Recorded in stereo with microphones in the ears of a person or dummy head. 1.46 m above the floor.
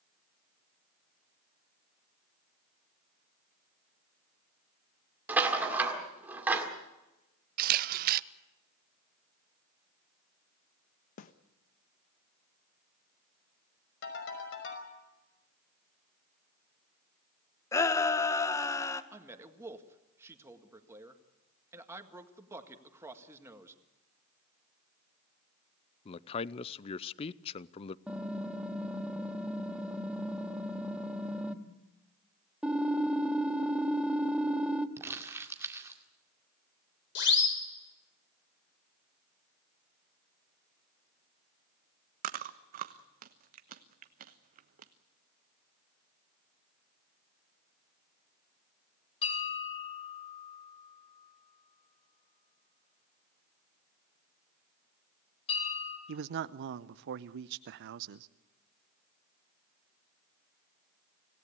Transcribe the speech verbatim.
I met a wolf, she told the bricklayer, and I broke the bucket across his nose. From the kindness of your speech and from the... He was not long before he reached the houses.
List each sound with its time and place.
5.3 s a rattle: 10° right (ahead or behind), 1.5 m
7.6 s a camera shutter: 50° right (ahead or behind), 0.6 m
11.2 s a snare drum: 45° left (ahead or behind), 1.0 m
14.0 s a ringtone: 70° left (ahead or behind), 5.5 m
17.7 s a shout: 20° left (ahead or behind), 1.7 m
19.1 s a man speaking: 15° right (ahead or behind), 1.8 m
26.1 s a man speaking: 30° left (ahead or behind), 0.5 m
28.1 s typing on a keyboard: 10° right (ahead or behind), 1.2 m
35.0 s crumpling: 15° right (ahead or behind), 2 m
37.1 s a siren: 65° left (ahead or behind), 6.5 m
42.2 s chewing: 45° right (ahead or behind), 1.1 m
49.2 s a bell: 30° left (ahead or behind), 6 m
56.1 s a man speaking: 60° right (ahead or behind), 0.6 m